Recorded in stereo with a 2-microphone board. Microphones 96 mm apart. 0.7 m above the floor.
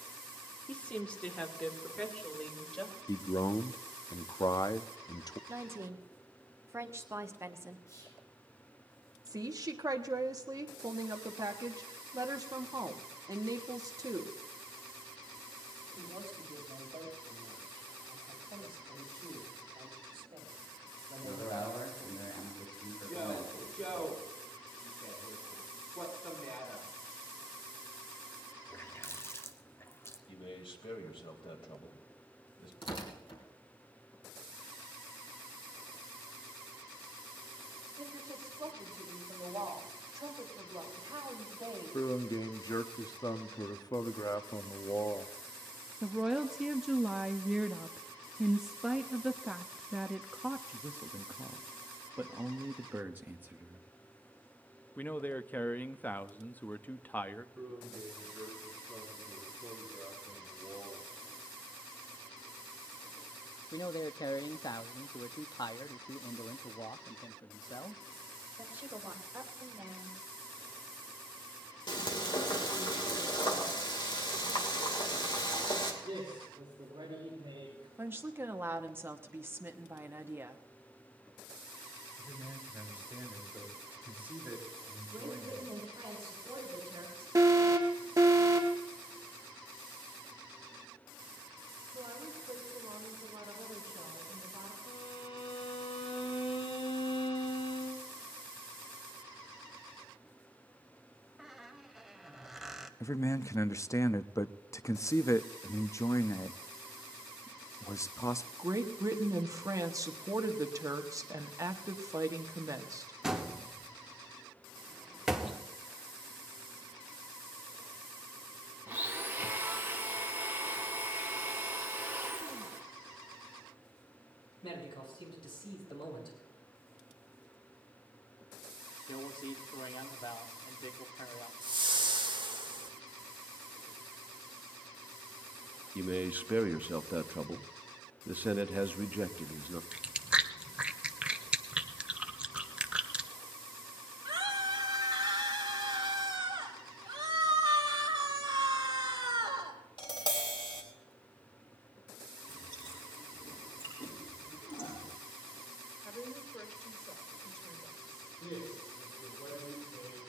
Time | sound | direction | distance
0.7 | a woman speaking | 15° left (ahead or behind) | 1.5 m
3.1 | a man speaking | 45° left (ahead or behind) | 0.7 m
5.5 | a woman speaking | 30° right (ahead or behind) | 1.1 m
7.9 | whispering | 30° left (ahead or behind) | 8.5 m
9.2 | a woman speaking | 40° right (ahead or behind) | 1.4 m
16.0 | a man speaking | 60° right (ahead or behind) | 2 m
21.2 | a man speaking | 55° left (ahead or behind) | 6.5 m
23.1 | a man speaking | 10° left (ahead or behind) | 7 m
28.7 | a running tap | 25° left (ahead or behind) | 1.0 m
30.3 | a man speaking | 65° left (ahead or behind) | 3 m
32.8 | tearing paper | 65° left (ahead or behind) | 4 m
38.0 | a woman speaking | 40° right (ahead or behind) | 4 m
41.9 | a man speaking | 45° left (ahead or behind) | 0.9 m
46.0 | a woman speaking | 5° right (ahead or behind) | 0.7 m
50.7 | a man speaking | 20° right (ahead or behind) | 0.7 m
55.0 | a man speaking | 20° left (ahead or behind) | 0.6 m
57.5 | a man speaking | 10° right (ahead or behind) | 9 m
63.7 | a man speaking | 45° left (ahead or behind) | 0.6 m
68.6 | a woman speaking | 20° right (ahead or behind) | 2.5 m
71.9 | frying | 55° left (ahead or behind) | 2.5 m
76.0 | a man speaking | 45° right (ahead or behind) | 6 m
78.0 | a woman speaking | 25° right (ahead or behind) | 1.1 m
82.2 | a man speaking | 20° right (ahead or behind) | 3.5 m
85.1 | a woman speaking | 30° right (ahead or behind) | 6.5 m
87.3 | an alarm | 35° right (ahead or behind) | 1.8 m
91.9 | a woman speaking | 35° right (ahead or behind) | 5.5 m
94.8 | a violin | 80° left | 2.0 m
101.4 | a squeak | 5° right (ahead or behind) | 0.9 m
103.0 | a man speaking | 30° left (ahead or behind) | 0.6 m
108.6 | a woman speaking | 35° right (ahead or behind) | 1.3 m
113.2 | a door slam | 5° right (ahead or behind) | 1.1 m
118.9 | a blender | 20° right (ahead or behind) | 1.0 m
124.6 | a man speaking | 65° left (ahead or behind) | 7 m
129.1 | a man speaking | 55° left (ahead or behind) | 1.5 m
131.6 | a whoosh | 60° right (ahead or behind) | 1.0 m
135.9 | a man speaking | 20° right (ahead or behind) | 0.6 m
139.9 | chewing | 10° right (ahead or behind) | 0.7 m
144.2 | a scream | 50° right (ahead or behind) | 4 m
150.0 | tapping | 55° left (ahead or behind) | 3.5 m
152.4 | chewing | 55° left (ahead or behind) | 8.5 m
156.0 | a woman speaking | 20° left (ahead or behind) | 2.5 m
158.4 | a man speaking | 50° left (ahead or behind) | 7 m